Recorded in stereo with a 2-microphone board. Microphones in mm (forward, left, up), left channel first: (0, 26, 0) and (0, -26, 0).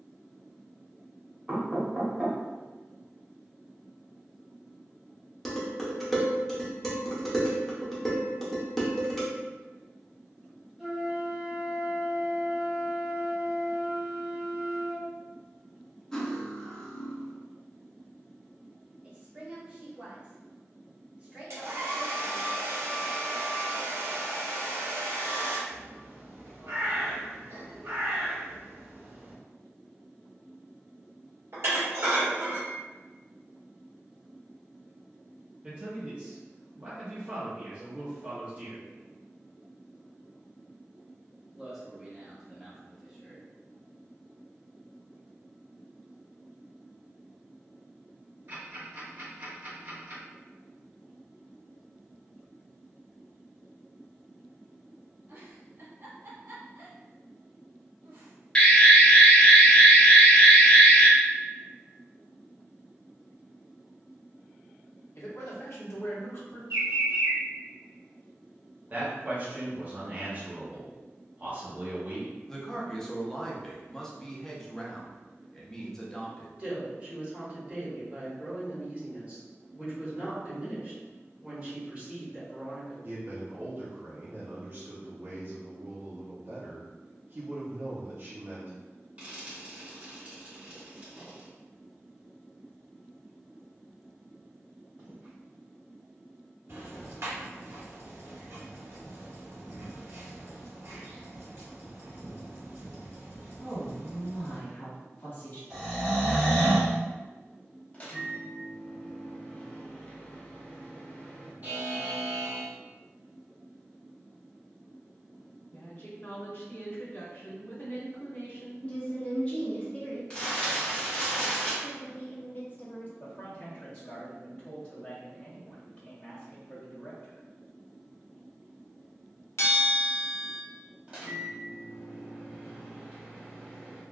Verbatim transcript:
Spring up sheepwise. Straight up. Then tell me this. Why have you followed me as a wolf follows deer? Lust were we now to the mouth of the fissure. If it were the fashion to wear loose... That question was unanswerable. Possibly a we? The carcass or live bait must be hedged round. It means adopted. Still, she was haunted daily by a growing uneasiness, which was not diminished when she perceived that Veronica... He had been an older crane and understood the ways of the world a little better. He would have known that she meant... Oh my, how fussy she... Madge acknowledged the introduction with an inclination. It is an ingenious theory. Secretly in the midst of a... The front entrance guard had been told to let in anyone who came asking for the director.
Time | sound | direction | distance
1.5 | knocking | 20° right (ahead or behind) | 1.3 m
5.5 | dishes clattering | 5° left (ahead or behind) | 0.8 m
10.8 | a flute | 10° right (ahead or behind) | 0.8 m
16.1 | cutlery clinking | 10° left (ahead or behind) | 0.6 m
19.0 | a woman speaking | 25° right (ahead or behind) | 0.9 m
21.5 | a hair dryer | 70° right (ahead or behind) | 1.0 m
25.7 | a bird | 60° right (ahead or behind) | 1.2 m
31.5 | dishes clattering | 65° right (ahead or behind) | 1.4 m
35.6 | a man speaking | 30° right (ahead or behind) | 0.7 m
41.6 | a man speaking | centre (ahead or behind) | 1.1 m
48.5 | ticking | 50° right (ahead or behind) | 1.3 m
55.3 | a giggle | 55° right (ahead or behind) | 0.9 m
58.5 | an alarm | 25° left (ahead or behind) | 0.5 m
65.2 | a man speaking | 60° left (ahead or behind) | 1.0 m
66.7 | a bird | 80° right | 1.0 m
68.9 | a man speaking | 35° right (ahead or behind) | 0.7 m
72.5 | a man speaking | 10° left (ahead or behind) | 0.6 m
76.6 | a woman speaking | 35° right (ahead or behind) | 1.6 m
83.0 | a man speaking | 40° right (ahead or behind) | 0.7 m
89.2 | frying | 30° right (ahead or behind) | 1.8 m
95.0 | footsteps | 30° right (ahead or behind) | 1.5 m
96.7 | ticking | 60° right (ahead or behind) | 1.9 m
103.6 | a woman speaking | 45° left (ahead or behind) | 1.5 m
105.7 | snoring | 10° right (ahead or behind) | 1.4 m
107.9 | a microwave | 30° left (ahead or behind) | 0.8 m
111.6 | a buzzer | 45° right (ahead or behind) | 1.9 m
115.7 | a woman speaking | 45° left (ahead or behind) | 1.2 m
118.8 | a woman speaking | 25° left (ahead or behind) | 0.7 m
120.3 | crumpling | 25° left (ahead or behind) | 1.0 m
121.8 | a woman speaking | 40° left (ahead or behind) | 0.7 m
123.2 | a man speaking | 25° left (ahead or behind) | 0.8 m
129.6 | a bell | 65° left (ahead or behind) | 0.6 m
131.1 | a microwave | 20° right (ahead or behind) | 1.1 m